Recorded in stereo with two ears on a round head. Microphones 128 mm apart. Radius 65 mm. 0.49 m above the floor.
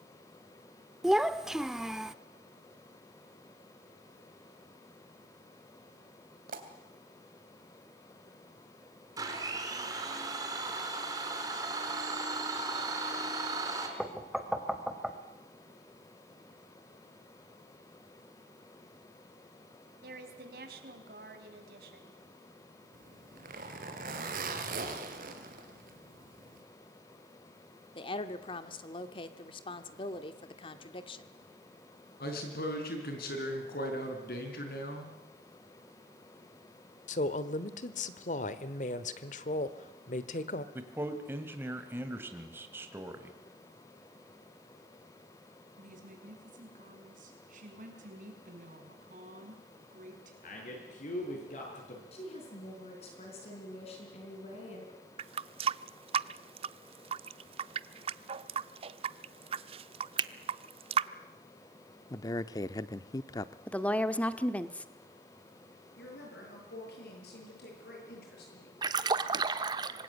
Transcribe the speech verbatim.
Your turn. There is the National Guard in addition. The editor promised to locate the responsibility for the contradiction. I suppose you consider him quite out of danger now? So a limited supply in man's control may take on... We quote Engineer Anderson's story. These magnificent girls, she went to meet the mill on great... I get Q, we've got to... She has never expressed any wish in any way, and... The barricade had been heaped up. But the lawyer was not convinced. You remember how poor King seemed to take great interest in me.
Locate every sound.
1.0 s a child speaking: 5° right (ahead or behind), 0.9 m
6.5 s a pop: 65° right (ahead or behind), 3 m
9.2 s a blender: 25° right (ahead or behind), 5 m
14.0 s knocking: centre (ahead or behind), 1.9 m
20.0 s a woman speaking: 70° right (ahead or behind), 3.5 m
22.9 s a zipper: 60° right (ahead or behind), 3 m
27.9 s a woman speaking: 35° left (ahead or behind), 1.3 m
32.2 s a man speaking: 70° left (ahead or behind), 5.5 m
37.1 s a woman speaking: 55° left (ahead or behind), 1.4 m
40.8 s a man speaking: 15° right (ahead or behind), 2 m
45.8 s a woman speaking: 55° right (ahead or behind), 5.5 m
50.4 s a man speaking: 60° left (ahead or behind), 8.5 m
52.1 s a woman speaking: 45° left (ahead or behind), 4.5 m
55.2 s a running tap: 40° right (ahead or behind), 0.5 m
60.2 s a finger snap: 30° right (ahead or behind), 0.7 m
62.1 s a man speaking: 25° left (ahead or behind), 0.7 m
63.7 s a woman speaking: 10° left (ahead or behind), 1.1 m
66.0 s a woman speaking: 85° left, 8.5 m
68.8 s a splash: 30° right (ahead or behind), 1.1 m